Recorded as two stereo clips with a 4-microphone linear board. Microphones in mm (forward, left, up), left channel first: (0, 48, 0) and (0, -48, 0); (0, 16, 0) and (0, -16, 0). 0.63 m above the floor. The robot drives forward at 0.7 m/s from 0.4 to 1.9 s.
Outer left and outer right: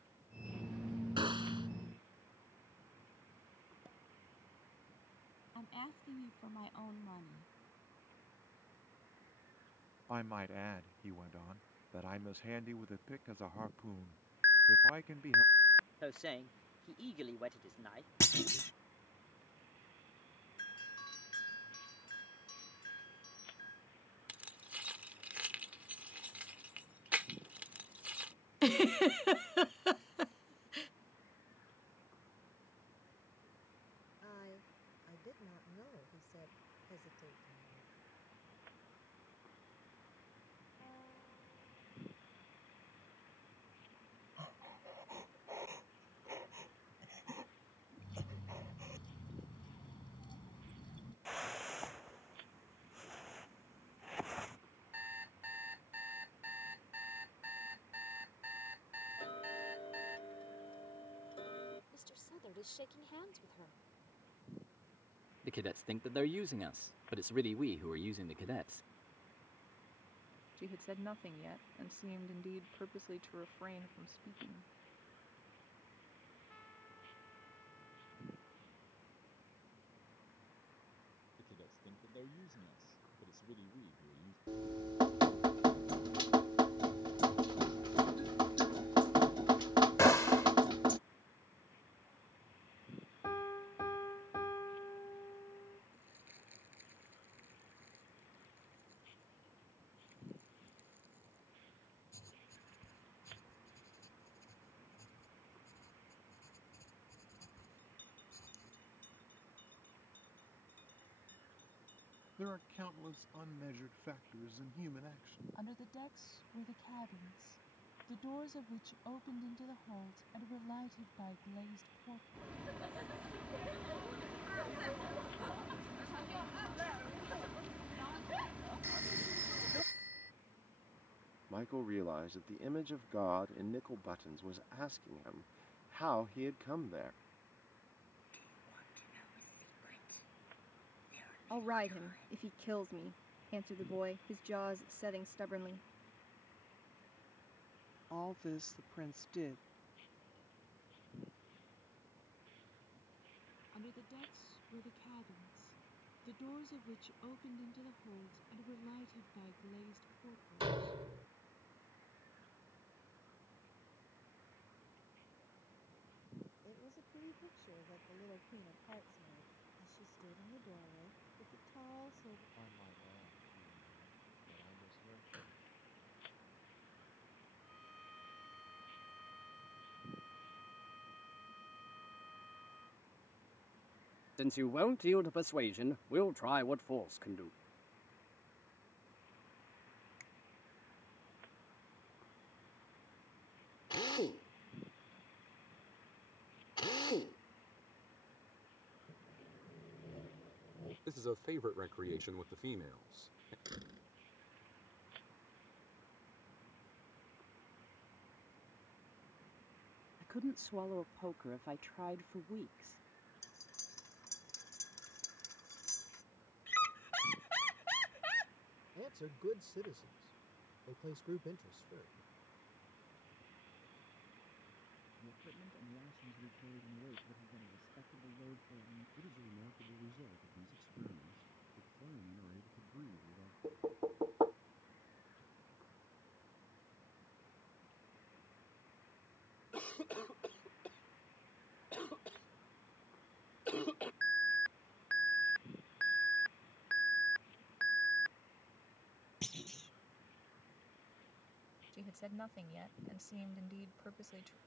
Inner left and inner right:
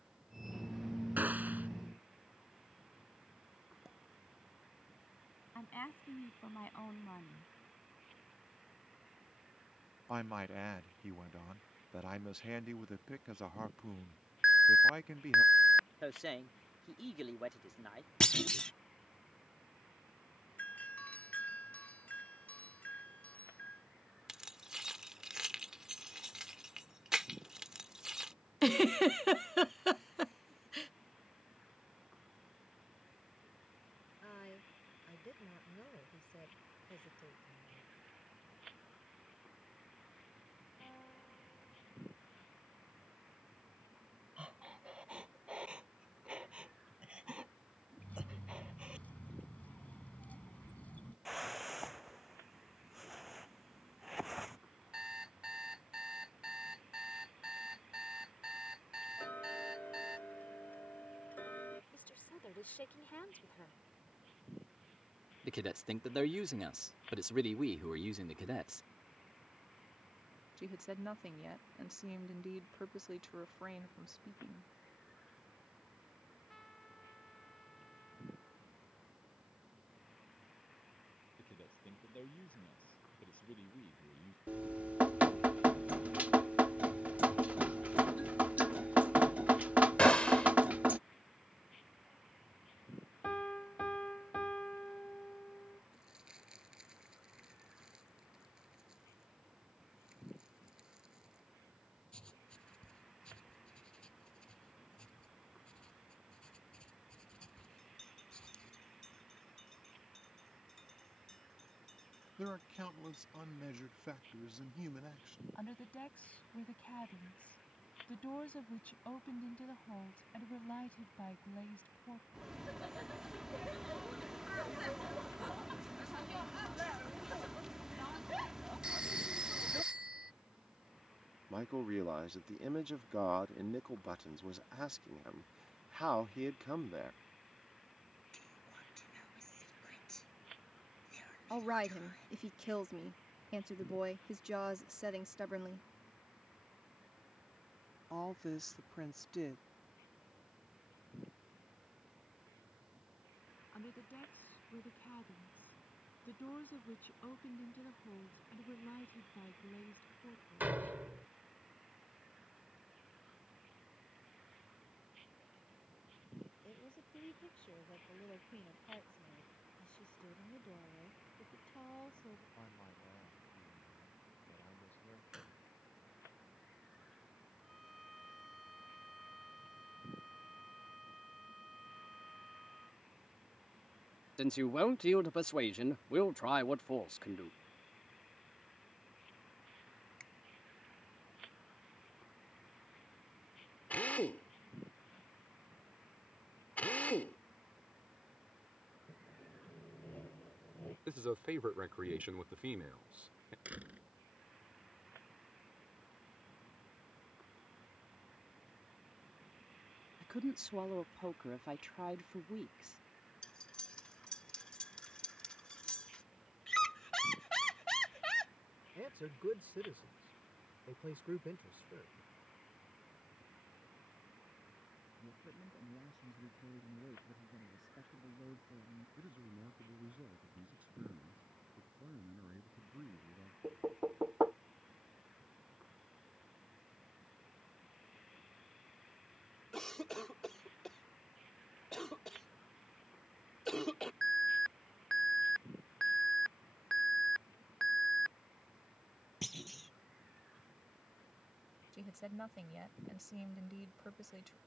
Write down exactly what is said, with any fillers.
I'm asking you for my own money. I might add, he went on, that I'm as handy with a pick as a harpoon. If I can be helped... So saying, he eagerly whetted his knife. I did not know, he said, hesitating. Mister Southard is shaking hands with her. The cadets think that they're using us, but it's really we who are using the cadets. She had said nothing yet, and seemed indeed purposely to refrain from speaking. The cadets think that they're using us, but it's really we who are using There are countless unmeasured factors in human action. Under the decks were the cabins, the doors of which opened into the holds and were lighted by glazed portals. Michael realized that the image of God in nickel buttons was asking him how he had come there. I'll ride him, if he kills me, answered the boy, his jaws setting stubbornly. All this the prince did. Under the decks were the cabins, the doors of which opened into the holds and were lighted by glazed portals. It was a pretty picture that the little Queen of Hearts made as she stood in the doorway with the tall silver... I might add, that I was her... Since you won't yield to persuasion, we'll try what force can do. This is a favorite recreation with the females. I couldn't swallow a poker if I tried for weeks. Ants are good citizens. They place group interests first. The equipment and rations we carried in weight would have been a respectable load for them. It is a remarkable result of these experiments. The flymen are able to breathe without... She had said nothing yet, and seemed indeed purposely to...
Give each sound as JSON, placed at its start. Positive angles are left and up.
{"t": 1.2, "sound": "a gunshot", "side_deg": -55}
{"t": 3.9, "sound": "a pop", "side_deg": -10}
{"t": 5.5, "sound": "a woman speaking", "side_deg": 70}
{"t": 10.1, "sound": "a man speaking", "side_deg": -20}
{"t": 14.4, "sound": "an alarm", "side_deg": -25}
{"t": 16.0, "sound": "a man speaking", "side_deg": -5}
{"t": 18.2, "sound": "a clunk", "side_deg": 30}
{"t": 20.6, "sound": "a doorbell", "side_deg": 55}
{"t": 24.3, "sound": "keys jangling", "side_deg": -15}
{"t": 28.6, "sound": "a giggle", "side_deg": 0}
{"t": 34.2, "sound": "a woman speaking", "side_deg": 40}
{"t": 40.8, "sound": "a guitar", "side_deg": 40}
{"t": 44.4, "sound": "breathing", "side_deg": -30}
{"t": 48.0, "sound": "keys jangling", "side_deg": 55}
{"t": 51.2, "sound": "a whoosh", "side_deg": 0}
{"t": 54.9, "sound": "an alarm clock", "side_deg": -20}
{"t": 59.2, "sound": "ticking", "side_deg": 70}
{"t": 61.9, "sound": "a woman speaking", "side_deg": 60}
{"t": 65.4, "sound": "a man speaking", "side_deg": -20}
{"t": 70.6, "sound": "a woman speaking", "side_deg": -15}
{"t": 76.3, "sound": "a trumpet", "side_deg": 15}
{"t": 81.4, "sound": "a man speaking", "side_deg": 45}
{"t": 84.5, "sound": "dripping", "side_deg": -50}
{"t": 90.0, "sound": "a gunshot", "side_deg": 30}
{"t": 93.2, "sound": "a piano", "side_deg": 35}
{"t": 95.9, "sound": "crumpling", "side_deg": -20}
{"t": 102.1, "sound": "writing", "side_deg": 30}
{"t": 107.8, "sound": "a bell", "side_deg": 20}
{"t": 112.4, "sound": "a man speaking", "side_deg": -20}
{"t": 115.5, "sound": "a woman speaking", "side_deg": 50}
{"t": 122.3, "sound": "laughter", "side_deg": -15}
{"t": 128.8, "sound": "a phone ringing", "side_deg": -25}
{"t": 131.5, "sound": "a man speaking", "side_deg": -15}
{"t": 138.3, "sound": "whispering", "side_deg": 20}
{"t": 141.5, "sound": "a woman speaking", "side_deg": -20}
{"t": 148.1, "sound": "a woman speaking", "side_deg": 10}
{"t": 153.7, "sound": "a woman speaking", "side_deg": 70}
{"t": 160.6, "sound": "a door slam", "side_deg": -60}
{"t": 166.6, "sound": "a woman speaking", "side_deg": 35}
{"t": 172.6, "sound": "a man speaking", "side_deg": 65}
{"t": 175.3, "sound": "a gunshot", "side_deg": -15}
{"t": 177.6, "sound": "a violin", "side_deg": 0}
{"t": 184.4, "sound": "a man speaking", "side_deg": 25}
{"t": 190.2, "sound": "a finger snap", "side_deg": 30}
{"t": 193.9, "sound": "a drill", "side_deg": 55}
{"t": 199.1, "sound": "sawing", "side_deg": 60}
{"t": 201.1, "sound": "a man speaking", "side_deg": -45}
{"t": 203.7, "sound": "a door slam", "side_deg": -45}
{"t": 210.2, "sound": "a woman speaking", "side_deg": -25}
{"t": 213.4, "sound": "cutlery clinking", "side_deg": 30}
{"t": 216.7, "sound": "a squeak", "side_deg": 25}
{"t": 218.9, "sound": "a man speaking", "side_deg": -60}
{"t": 225.2, "sound": "a man speaking", "side_deg": 5}
{"t": 229.2, "sound": "a man speaking", "side_deg": -45}
{"t": 233.6, "sound": "knocking", "side_deg": -55}
{"t": 239.7, "sound": "a cough", "side_deg": 15}
{"t": 244.2, "sound": "an alarm", "side_deg": 15}
{"t": 249.4, "sound": "a clunk", "side_deg": 5}
{"t": 251.9, "sound": "a woman speaking", "side_deg": 0}